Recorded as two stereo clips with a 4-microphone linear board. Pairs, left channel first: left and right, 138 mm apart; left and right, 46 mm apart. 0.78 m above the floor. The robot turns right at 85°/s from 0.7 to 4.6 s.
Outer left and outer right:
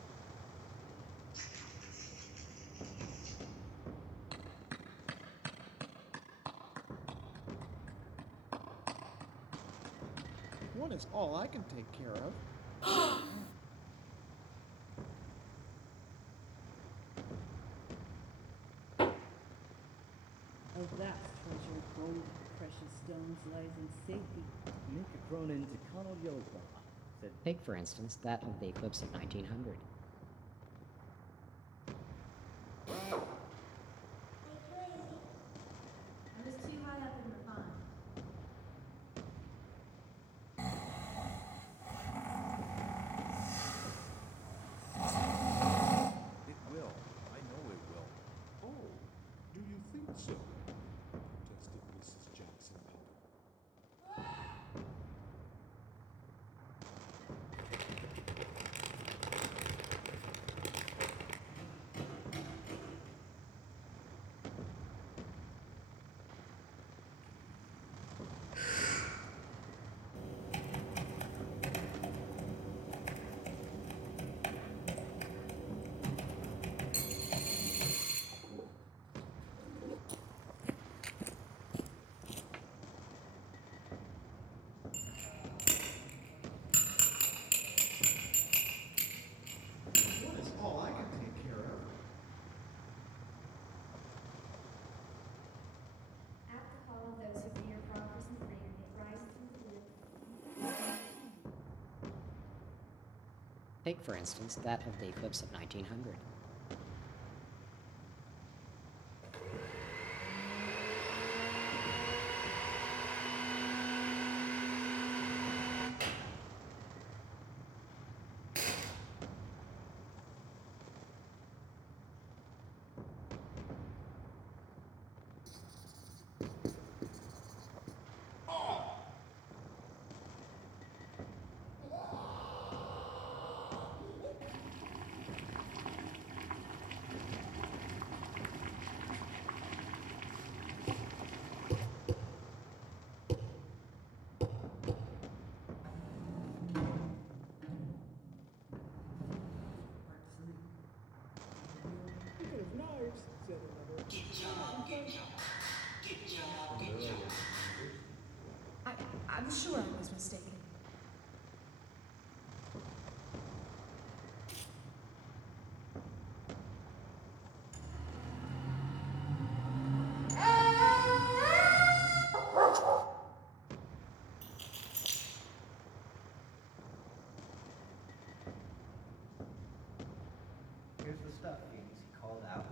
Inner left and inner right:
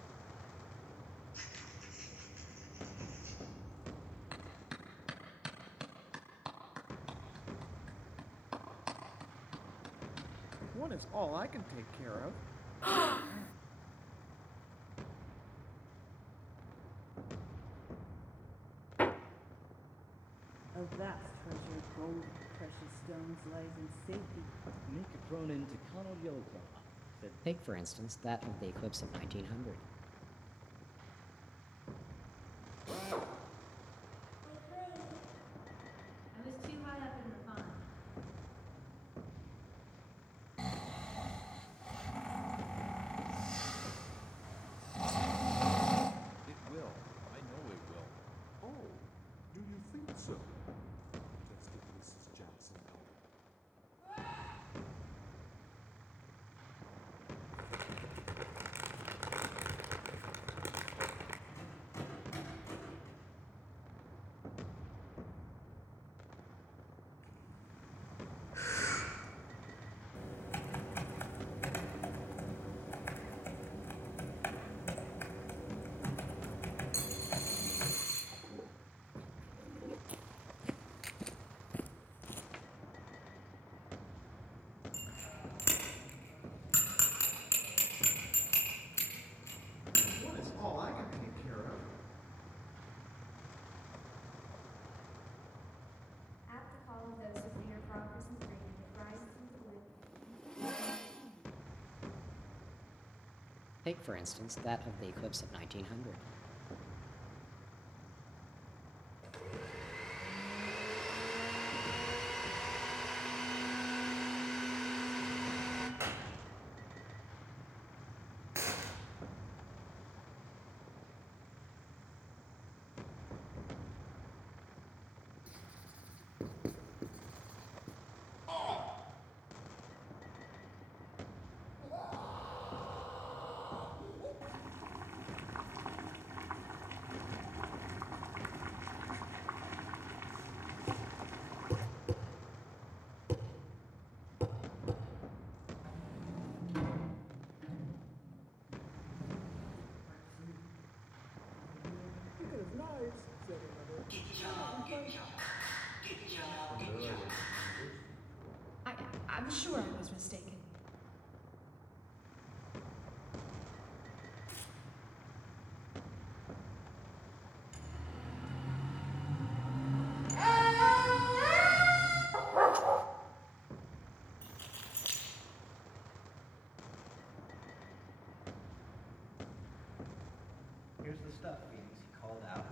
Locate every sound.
1.3 s scissors: 35° left (ahead or behind), 8.5 m; by 3.4 s 40° right (ahead or behind), 8.5 m
4.3 s a clap: 40° right (ahead or behind), 4 m; by 10.6 s 15° right (ahead or behind), 4 m
10.7 s a man speaking: 45° right (ahead or behind), 1.1 m
12.8 s a gasp: 45° left (ahead or behind), 0.5 m
19.0 s hammering: 40° left (ahead or behind), 0.6 m
20.7 s a woman speaking: 70° right (ahead or behind), 1.3 m
24.9 s a man speaking: 15° right (ahead or behind), 1.0 m
27.4 s a man speaking: 5° right (ahead or behind), 0.7 m
32.9 s a drill: 10° left (ahead or behind), 4 m
34.5 s laughter: 45° left (ahead or behind), 5.5 m
36.3 s a woman speaking: 25° left (ahead or behind), 10 m
40.6 s snoring: 15° left (ahead or behind), 1.5 m
46.5 s a man speaking: 15° left (ahead or behind), 0.9 m
48.6 s a man speaking: 75° left (ahead or behind), 1.7 m
54.0 s a scream: 35° left (ahead or behind), 5.5 m
57.5 s crumpling: 65° right (ahead or behind), 1.8 m
61.5 s a rattle: 85° left, 8.5 m
67.2 s breathing: 85° left, 4 m
70.2 s typing on a keyboard: 60° left (ahead or behind), 2.5 m
76.9 s a dropped coin: 85° left, 3.5 m
78.3 s a toilet flushing: 35° right (ahead or behind), 0.8 m
80.1 s footsteps: 30° right (ahead or behind), 1.3 m; by 82.4 s 60° left (ahead or behind), 1.4 m
82.5 s a cupboard door: 5° right (ahead or behind), 1.1 m
84.9 s a bicycle bell: 85° left, 6 m
90.2 s a man speaking: 70° left (ahead or behind), 9.5 m
96.5 s a woman speaking: 65° left (ahead or behind), 8 m
99.9 s a zipper: 15° left (ahead or behind), 1.4 m
103.8 s a man speaking: 5° right (ahead or behind), 1.1 m
109.2 s a blender: 10° left (ahead or behind), 3 m
116.0 s a clap: 85° right, 2.5 m
118.5 s a gunshot: 75° right (ahead or behind), 2.5 m
125.5 s writing: 30° right (ahead or behind), 2.5 m
128.5 s a shout: 15° left (ahead or behind), 3 m
131.8 s a scream: 70° left (ahead or behind), 4 m
134.4 s boiling: 75° right (ahead or behind), 1.4 m
140.9 s a thud: 50° right (ahead or behind), 4 m
145.8 s a sliding door: centre (ahead or behind), 8 m
150.1 s a man speaking: 30° left (ahead or behind), 9.5 m
152.4 s a woman speaking: 75° right (ahead or behind), 2.5 m
154.1 s singing: 40° left (ahead or behind), 9 m
156.7 s a man speaking: 60° left (ahead or behind), 4 m
158.8 s a woman speaking: 20° right (ahead or behind), 4.5 m
164.5 s tearing paper: 50° left (ahead or behind), 2 m
167.7 s a siren: 20° right (ahead or behind), 7 m; by 172.2 s 20° left (ahead or behind), 8 m
172.3 s a dog barking: 35° right (ahead or behind), 1.5 m
174.4 s keys jangling: 55° left (ahead or behind), 6.5 m
181.0 s a man speaking: 25° left (ahead or behind), 6 m